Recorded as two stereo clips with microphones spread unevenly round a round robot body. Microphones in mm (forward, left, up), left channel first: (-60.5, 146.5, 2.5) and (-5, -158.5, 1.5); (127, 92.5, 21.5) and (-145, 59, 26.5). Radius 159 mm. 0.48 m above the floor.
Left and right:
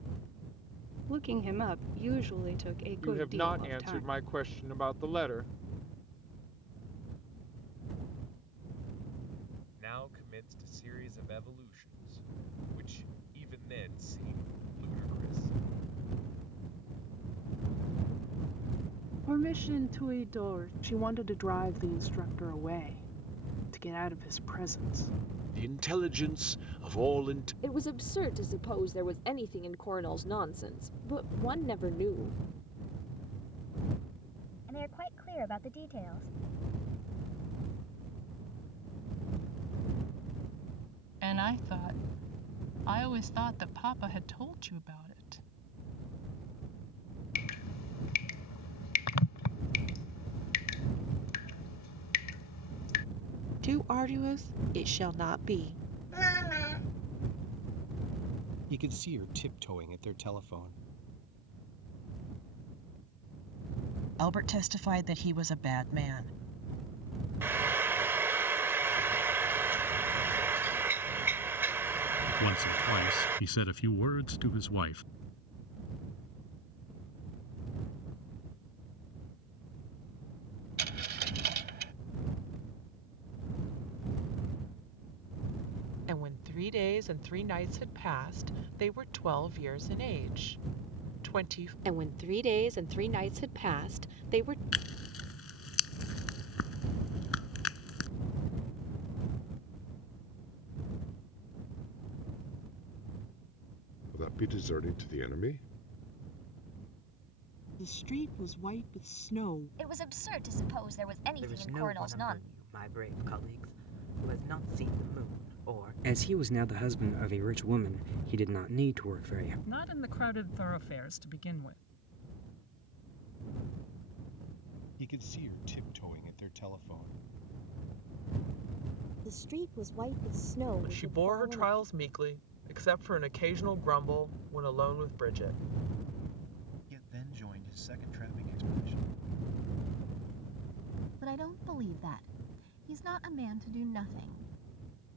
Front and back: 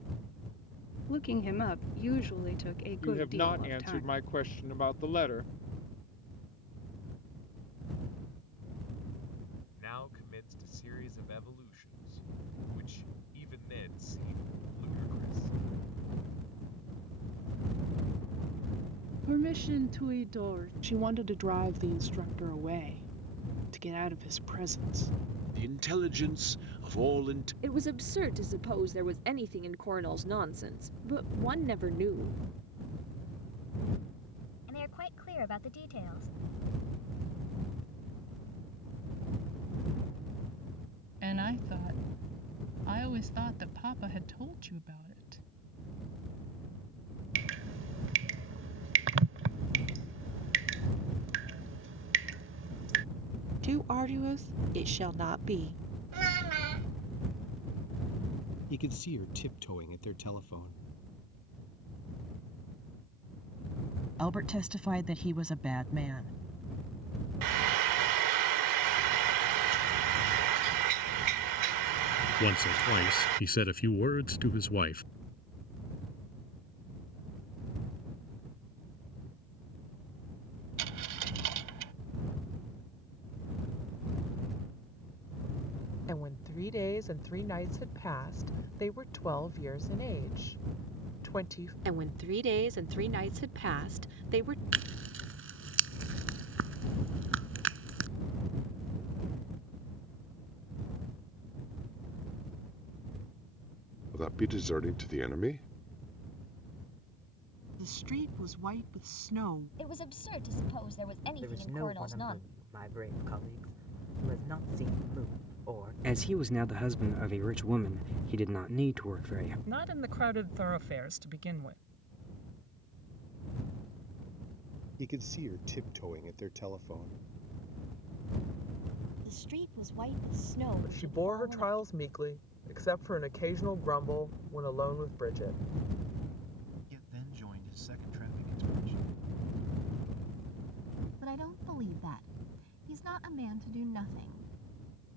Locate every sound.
1.1 s a woman speaking: 25° right
3.0 s a woman speaking: 10° left
9.8 s a man speaking: 25° right
19.3 s a woman speaking: 155° right
20.8 s a woman speaking: 175° left
25.6 s a man speaking: 165° right
27.6 s a woman speaking: 165° left
34.7 s a woman speaking: 20° left
41.2 s a woman speaking: 110° right
47.4 s dripping: 140° left
53.6 s a woman speaking: 125° right
56.1 s a child speaking: straight behind
58.7 s a man speaking: 40° right
64.2 s a woman speaking: 85° right
67.4 s frying: 165° right
72.4 s a man speaking: 65° left
80.8 s a dropped coin: 140° right
86.1 s a woman speaking: 70° right
91.8 s a woman speaking: 140° right
94.7 s tearing paper: 145° left
104.1 s a man speaking: 95° left
107.8 s a woman speaking: 170° left
109.8 s a woman speaking: 65° right
111.4 s a man speaking: 95° right
116.0 s a man speaking: 90° right
119.7 s a woman speaking: 145° left
125.0 s a man speaking: 110° left
129.2 s a woman speaking: 160° right
130.8 s a woman speaking: 70° right
136.9 s a man speaking: 135° right
141.2 s a woman speaking: 130° right